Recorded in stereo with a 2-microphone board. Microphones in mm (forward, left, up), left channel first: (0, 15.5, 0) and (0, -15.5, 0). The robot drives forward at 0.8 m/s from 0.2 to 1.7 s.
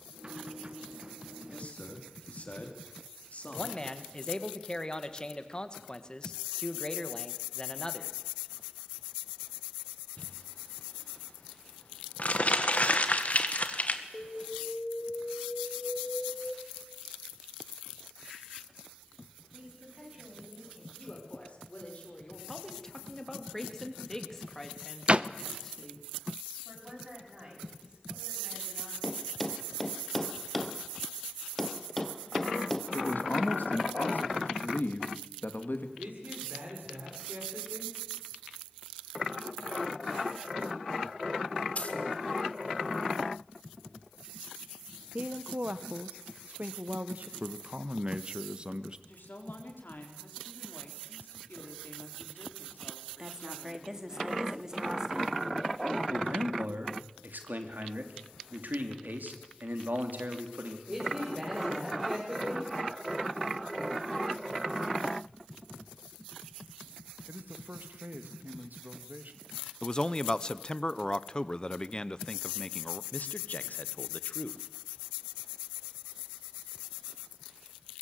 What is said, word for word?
Yes, sir, he said. Some. One man is able to carry on a chain of consequences to a greater length than another. You, of course, will ensure you're always talking about grapes and figs, cried Pen. For it was that night. Almost impossible to believe that a living... Is he as bad as that, Jessica? Peel and core apples, sprinkle well with sugar. For the common nature is understood. After so long a time, husband and wife feel that they must exert themselves. That's not very businesslike, is it, Mister Austin? The grandmother, exclaimed Heinrich, retreating a pace and involuntarily putting... Is he as bad as that, It is the first phase of human civilization. It was only about September or October that I began to think of making a... Mister Jex had told the truth.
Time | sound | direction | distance
1.5 | a man speaking | 40° left (ahead or behind) | 3.5 m
3.5 | a man speaking | 30° left (ahead or behind) | 1.8 m
10.2 | crumpling | 50° left (ahead or behind) | 1.6 m
14.1 | an alarm | 45° left (ahead or behind) | 3 m
19.5 | a woman speaking | 30° right (ahead or behind) | 8.5 m
20.9 | a woman speaking | 40° left (ahead or behind) | 5.5 m
22.5 | a woman speaking | 15° left (ahead or behind) | 2.5 m
25.1 | a door slam | 40° right (ahead or behind) | 0.6 m
26.6 | a woman speaking | 35° right (ahead or behind) | 9 m
29.0 | a thud | 5° left (ahead or behind) | 1.5 m
32.9 | a man speaking | 70° left (ahead or behind) | 2 m
36.0 | a man speaking | 65° right (ahead or behind) | 6.5 m
41.8 | a dropped coin | 45° left (ahead or behind) | 1.7 m
45.1 | a woman speaking | 50° right (ahead or behind) | 0.7 m
47.4 | a man speaking | 30° right (ahead or behind) | 1.1 m
49.1 | a woman speaking | 85° left | 4 m
53.2 | a woman speaking | 20° right (ahead or behind) | 2.5 m
56.1 | a man speaking | 70° right (ahead or behind) | 2.5 m
60.9 | a man speaking | 15° right (ahead or behind) | 6 m
67.2 | a man speaking | 65° right (ahead or behind) | 1.9 m
69.8 | a man speaking | 30° left (ahead or behind) | 0.8 m
73.1 | a man speaking | 55° left (ahead or behind) | 1.3 m